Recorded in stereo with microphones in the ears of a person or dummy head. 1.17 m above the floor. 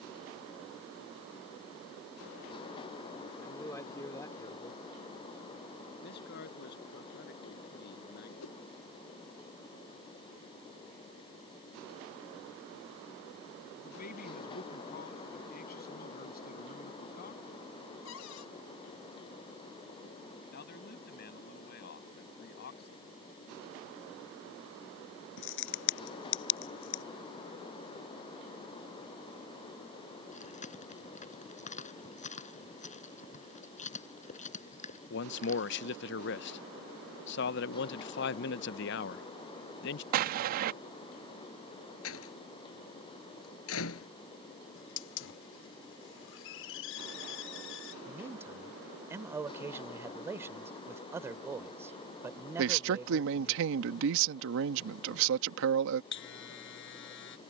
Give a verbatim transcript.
We'd like to hear that, Joseph. Miss Garth was prophetic to me tonight. The baby has whooping cough with anxious motor instead of learning to talk. Now there lived a man a little way off who had three oxen. Once more she lifted her wrist, saw that it wanted five minutes of the hour. Then she... Meantime, M O occasionally had relations with other boys, but never... They strictly maintained a decent arrangement of such apparel at...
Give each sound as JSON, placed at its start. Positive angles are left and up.
{"t": 3.4, "sound": "a man speaking", "side_deg": 20}
{"t": 6.0, "sound": "a man speaking", "side_deg": 55}
{"t": 8.4, "sound": "a whoosh", "side_deg": 85}
{"t": 13.8, "sound": "a man speaking", "side_deg": 50}
{"t": 18.1, "sound": "a cupboard door", "side_deg": 75}
{"t": 20.5, "sound": "a man speaking", "side_deg": 55}
{"t": 25.4, "sound": "a crack", "side_deg": 70}
{"t": 30.3, "sound": "chewing", "side_deg": 40}
{"t": 35.1, "sound": "a man speaking", "side_deg": 60}
{"t": 40.1, "sound": "an explosion", "side_deg": -45}
{"t": 42.0, "sound": "a door slam", "side_deg": 80}
{"t": 44.7, "sound": "a hiss", "side_deg": 70}
{"t": 48.0, "sound": "a man speaking", "side_deg": -10}
{"t": 52.6, "sound": "a man speaking", "side_deg": -75}
{"t": 56.1, "sound": "a buzzer", "side_deg": 65}